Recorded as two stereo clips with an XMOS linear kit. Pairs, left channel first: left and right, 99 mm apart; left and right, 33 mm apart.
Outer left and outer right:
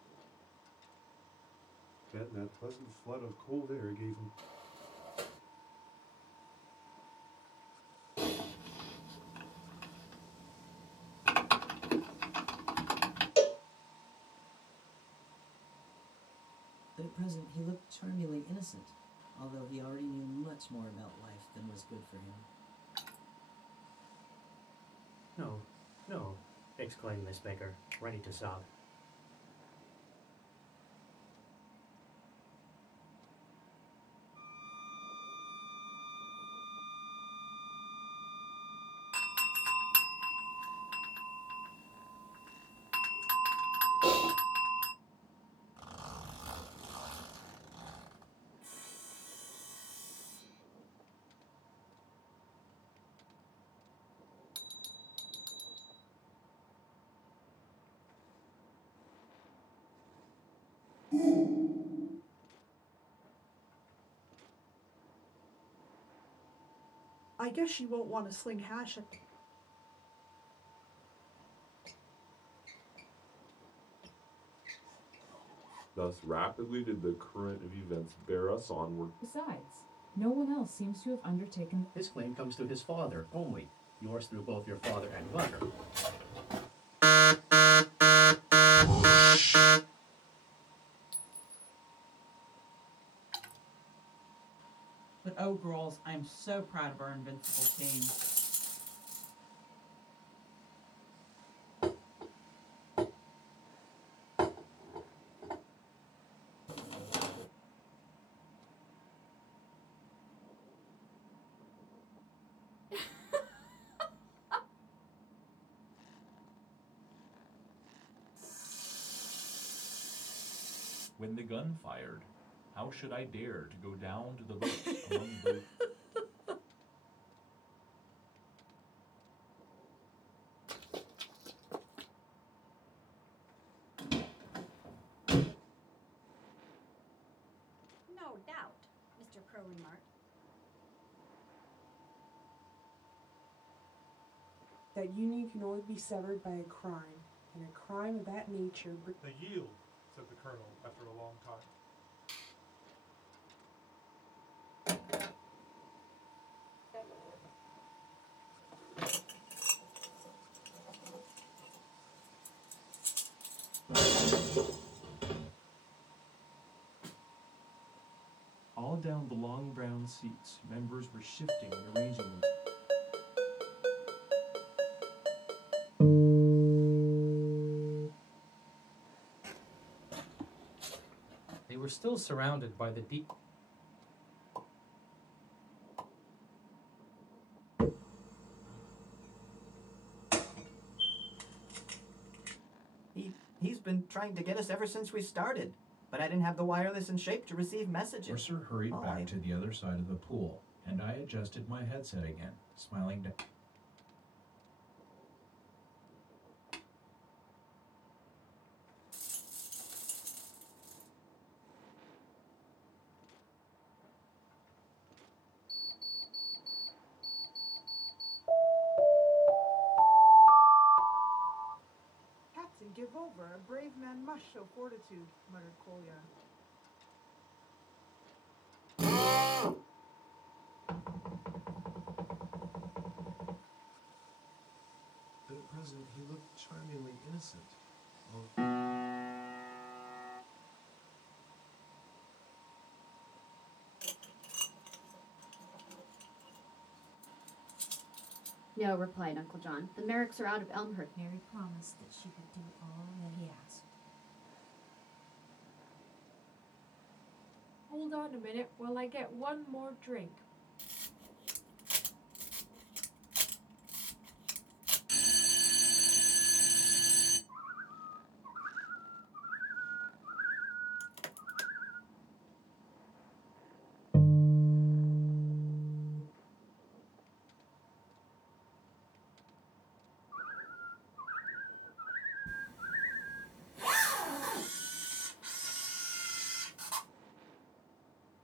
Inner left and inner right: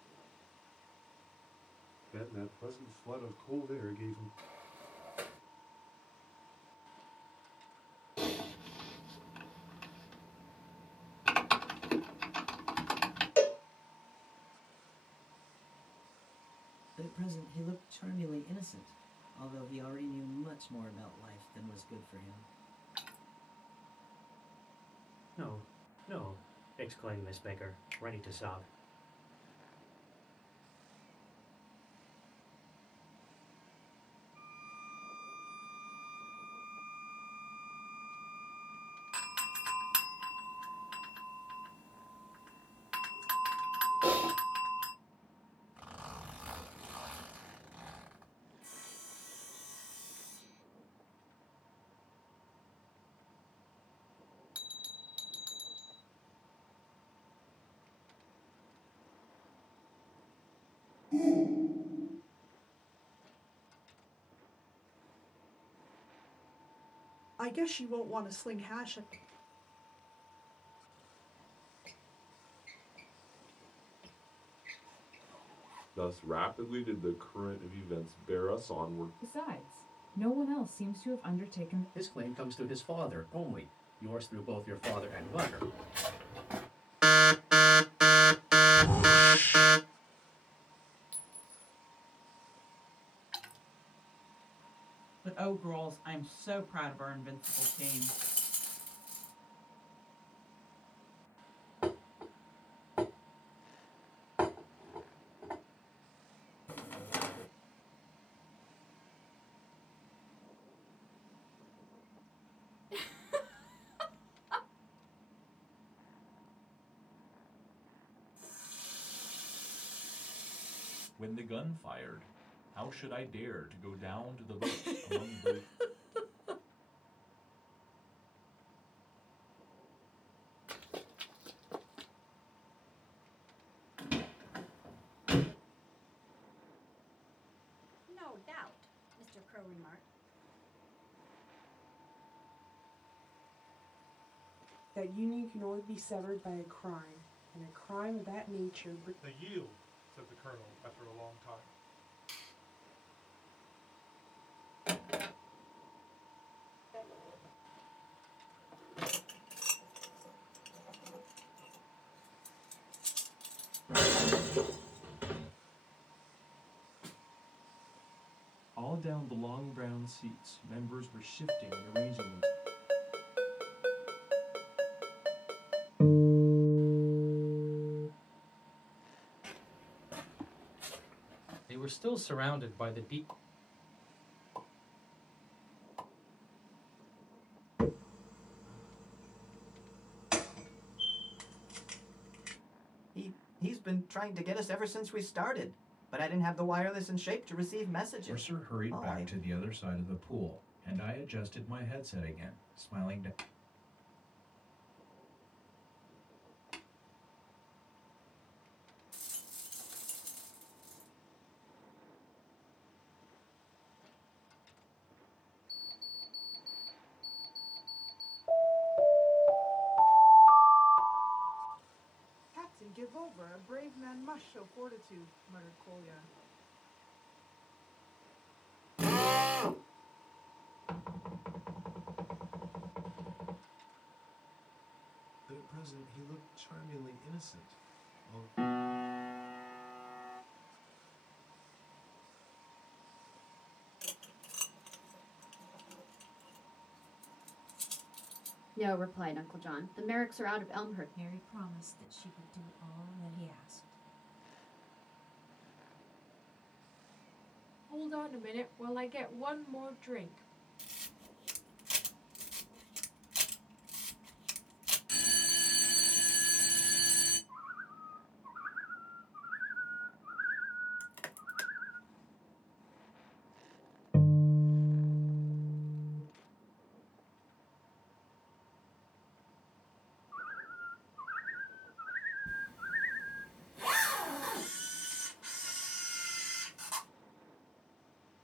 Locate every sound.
2.1 s a man speaking: 10° left (ahead or behind), 1.6 m; by 4.3 s 30° right (ahead or behind), 1.4 m
4.4 s a sliding door: 65° right (ahead or behind), 0.9 m
8.2 s typing on a keyboard: 20° left (ahead or behind), 1.1 m
13.4 s a cowbell: 70° left (ahead or behind), 0.8 m
17.0 s a man speaking: 40° left (ahead or behind), 1.1 m
22.9 s a splash: 35° right (ahead or behind), 0.6 m
25.4 s a man speaking: 25° left (ahead or behind), 0.9 m
27.9 s a finger snap: 20° left (ahead or behind), 0.9 m
34.4 s a violin: 45° right (ahead or behind), 1.3 m
39.1 s a doorbell: 20° right (ahead or behind), 1.6 m
44.0 s typing on a keyboard: 60° right (ahead or behind), 0.7 m
45.8 s a zipper: 45° right (ahead or behind), 1.6 m
48.6 s sawing: 5° right (ahead or behind), 1.9 m
54.5 s a bell: 50° right (ahead or behind), 0.8 m
61.1 s a shout: 25° right (ahead or behind), 1.6 m
67.4 s a woman speaking: 15° left (ahead or behind), 0.9 m
69.1 s a squeak: 45° right (ahead or behind), 1.0 m
76.0 s a man speaking: 20° left (ahead or behind), 0.9 m
79.2 s a woman speaking: 40° left (ahead or behind), 1.0 m
82.0 s a man speaking: 20° left (ahead or behind), 1.1 m
84.8 s footsteps: 5° left (ahead or behind), 1.2 m; by 86.7 s 55° right (ahead or behind), 1.5 m
87.0 s an alarm: 20° right (ahead or behind), 1.1 m
88.8 s a whoosh: 80° left, 0.7 m
91.1 s a clink: 55° left (ahead or behind), 0.6 m
93.3 s a splash: 20° right (ahead or behind), 0.7 m
95.2 s a woman speaking: 40° right (ahead or behind), 1.9 m
97.4 s a rattle: 40° right (ahead or behind), 1.8 m
101.8 s dishes clattering: 50° right (ahead or behind), 1.3 m
106.7 s a crack: 70° left (ahead or behind), 0.7 m
112.9 s laughter: 10° right (ahead or behind), 1.5 m
118.4 s a running tap: 40° right (ahead or behind), 0.9 m
121.2 s a man speaking: 15° right (ahead or behind), 1.0 m
124.6 s a giggle: 5° right (ahead or behind), 0.6 m
130.7 s running footsteps: 50° right (ahead or behind), 1.3 m; by 132.1 s 10° right (ahead or behind), 0.6 m
134.0 s a door slam: 50° right (ahead or behind), 1.7 m
138.1 s a woman speaking: 5° left (ahead or behind), 0.9 m
144.9 s a woman speaking: 20° right (ahead or behind), 1.5 m
149.2 s a man speaking: 25° left (ahead or behind), 1.3 m
152.3 s a finger snap: 5° left (ahead or behind), 1.0 m
154.9 s a drawer: 35° right (ahead or behind), 0.6 m
156.9 s a drawer: 10° left (ahead or behind), 0.6 m
159.1 s cutlery clinking: 20° left (ahead or behind), 0.8 m
163.9 s breaking glass: 75° right (ahead or behind), 0.9 m
167.0 s a snare drum: 10° left (ahead or behind), 1.6 m
168.8 s a man speaking: centre (ahead or behind), 1.6 m
171.5 s a ringtone: 60° right (ahead or behind), 0.5 m
176.0 s a guitar: 45° right (ahead or behind), 0.6 m
179.4 s footsteps: 25° right (ahead or behind), 0.5 m; by 181.6 s 60° right (ahead or behind), 1.3 m
181.7 s a man speaking: 25° left (ahead or behind), 0.9 m
183.3 s a pop: 30° right (ahead or behind), 1.5 m
187.8 s a crack: 20° right (ahead or behind), 1.6 m
193.2 s a man speaking: 20° right (ahead or behind), 1.0 m
198.3 s a man speaking: 30° right (ahead or behind), 1.3 m
203.4 s tapping: 25° right (ahead or behind), 1.4 m
206.7 s tapping: 5° right (ahead or behind), 1.2 m
209.1 s a rattle: 5° left (ahead or behind), 1.8 m
215.7 s an alarm clock: 5° left (ahead or behind), 1.4 m
218.5 s an alarm: 15° right (ahead or behind), 1.4 m
222.5 s a woman speaking: 15° right (ahead or behind), 0.9 m
229.0 s a drill: 55° right (ahead or behind), 1.0 m
230.9 s knocking: 20° left (ahead or behind), 0.8 m
235.5 s a man speaking: 5° right (ahead or behind), 1.4 m
238.6 s a piano: centre (ahead or behind), 0.9 m
244.0 s cutlery clinking: 10° left (ahead or behind), 0.7 m
248.8 s a woman speaking: 15° right (ahead or behind), 0.8 m
251.2 s a woman speaking: 20° right (ahead or behind), 1.6 m
257.9 s a woman speaking: 20° right (ahead or behind), 0.8 m
260.8 s a camera shutter: 15° right (ahead or behind), 1.0 m
265.1 s a bell: centre (ahead or behind), 1.4 m
267.5 s a bird: 30° right (ahead or behind), 1.5 m
271.0 s crushing: 85° left, 0.5 m
274.1 s a guitar: 50° left (ahead or behind), 0.9 m
280.3 s a bird: 55° left (ahead or behind), 0.9 m
282.5 s a zipper: 5° left (ahead or behind), 1.4 m
284.5 s a camera shutter: 10° right (ahead or behind), 1.4 m